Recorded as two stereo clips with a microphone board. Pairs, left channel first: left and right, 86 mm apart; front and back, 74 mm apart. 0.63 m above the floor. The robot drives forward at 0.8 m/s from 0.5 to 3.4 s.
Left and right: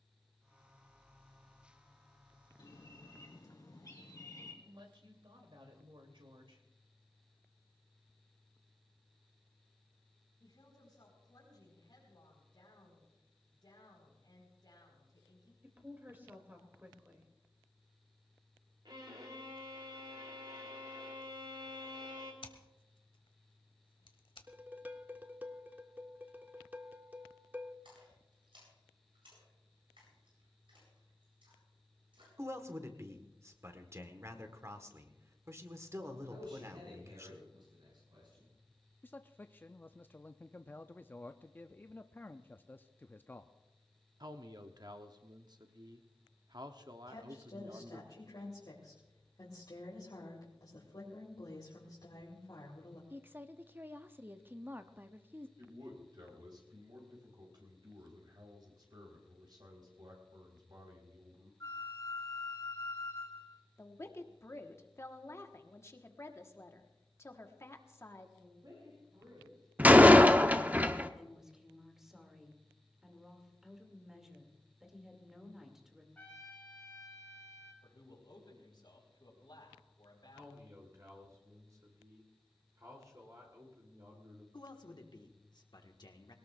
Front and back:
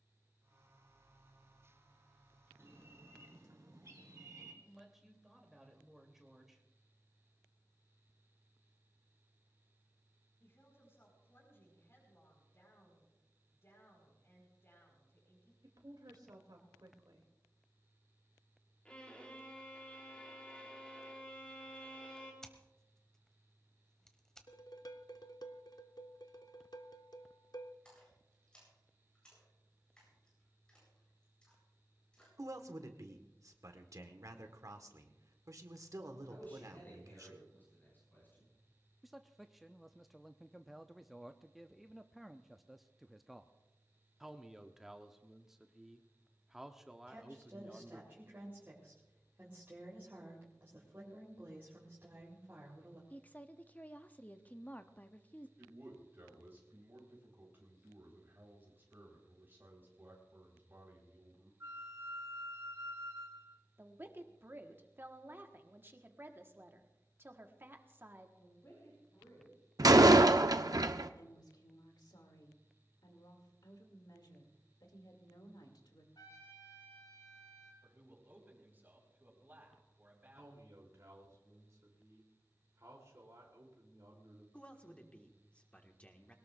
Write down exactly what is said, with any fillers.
much you thought about it, Lord George. He felt himself plunging headlong down, down, and down to Evie. He pulled herself up quickly. Who else would it be? Sputtered Jane, rather crossly, for she was still a little put out because she... To such fiction was Mister Lincoln compelled to resort to give even apparent justice to his cause. Tell me, O talisman, said he, how shall I open yonder... Ketch stood statue transfixed, and stared as hard as the flickering blaze from his dying fire would allow. He excited the curiosity of King Mark by refusing... It would, doubtless, be more difficult to endure than Howell's experiment over Silas Blackburn's body in the old room. The wicked brute fell a-laughing when she had read this letter, till her fat side... The wicked brute... Then was King Mark sorry, and wroth out of measure, that he had no knight to... Re For who will open himself to a black or a bound... Tell me, O talisman, said he, how shall I open yonder... Who else would it be? Sputtered Jane.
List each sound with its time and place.
2.6 s a bird: 125° left, 2.5 m; by 4.5 s 135° left, 3 m
4.6 s a woman speaking: 95° right, 3 m
10.4 s a woman speaking: 55° left, 4.5 m
15.6 s a woman speaking: 155° right, 2.5 m
18.9 s a violin: 75° right, 3 m
22.4 s scissors: 80° left, 1.2 m
24.5 s dishes clattering: 20° right, 0.9 m
27.9 s a splash: 80° right, 8.5 m
32.4 s a man speaking: 145° right, 1.5 m
36.3 s a man speaking: 65° right, 8 m
39.0 s a man speaking: 95° left, 0.5 m
44.2 s a man speaking: 95° right, 0.9 m
47.1 s a woman speaking: 120° left, 3 m
53.1 s a woman speaking: 50° right, 0.7 m
55.6 s a man speaking: 120° right, 4 m
61.6 s a flute: 135° left, 2.5 m
63.8 s a woman speaking: 135° left, 1.3 m
68.4 s a woman speaking: 50° right, 5 m
69.8 s a door slam: 160° right, 0.7 m
71.1 s a woman speaking: 5° right, 2.5 m
76.2 s a trumpet: 20° left, 4.5 m
77.8 s a man speaking: 120° left, 4 m
80.3 s a man speaking: 135° right, 3 m
84.5 s a man speaking: 70° left, 1.6 m